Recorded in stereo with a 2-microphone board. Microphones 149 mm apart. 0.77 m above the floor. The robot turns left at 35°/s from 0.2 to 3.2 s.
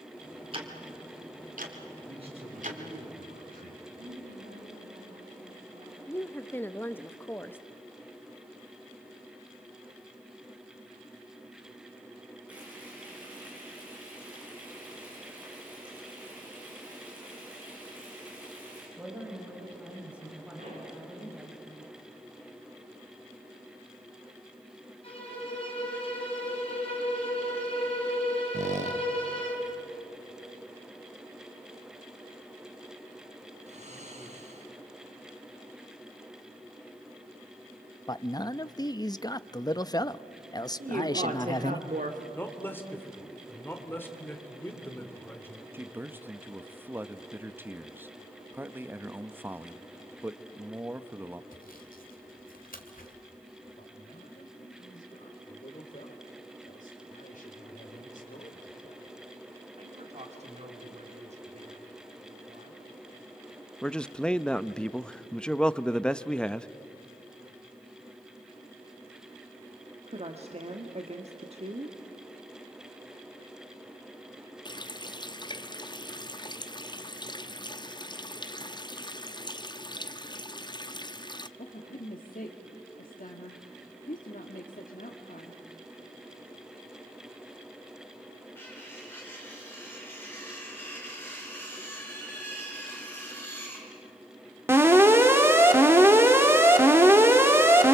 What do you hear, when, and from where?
0.5 s ticking: 35° right (ahead or behind), 3 m; by 2.8 s 55° right (ahead or behind), 3 m
2.1 s a man speaking: 35° right, 9 m; by 3.9 s 75° right, 9 m
4.0 s a woman speaking: 65° right (ahead or behind), 6 m
6.1 s a woman speaking: 15° left (ahead or behind), 0.7 m
12.5 s frying: 10° right (ahead or behind), 8.5 m
19.0 s a woman speaking: 10° right (ahead or behind), 5 m
20.6 s a pop: 60° right (ahead or behind), 6.5 m
25.0 s a violin: 40° left (ahead or behind), 6 m
28.5 s a squeak: 50° right (ahead or behind), 1.7 m
33.7 s snoring: 50° right (ahead or behind), 2.5 m
38.1 s a man speaking: 25° left (ahead or behind), 0.5 m
40.8 s a woman speaking: 65° right (ahead or behind), 2.5 m
42.3 s a man speaking: 15° left (ahead or behind), 2.5 m
45.7 s a man speaking: 15° right (ahead or behind), 0.7 m
51.5 s sawing: 70° left (ahead or behind), 2.5 m
53.8 s a man speaking: 60° left (ahead or behind), 2.5 m
59.8 s a man speaking: 50° right (ahead or behind), 2.5 m
63.8 s a man speaking: 5° left (ahead or behind), 0.5 m
70.1 s a woman speaking: 45° right (ahead or behind), 1.4 m
74.7 s a running tap: 30° left (ahead or behind), 0.5 m
81.6 s a woman speaking: 60° left (ahead or behind), 1.7 m
88.5 s cutlery clinking: 15° left (ahead or behind), 5.5 m
94.7 s an alarm: 15° right (ahead or behind), 2 m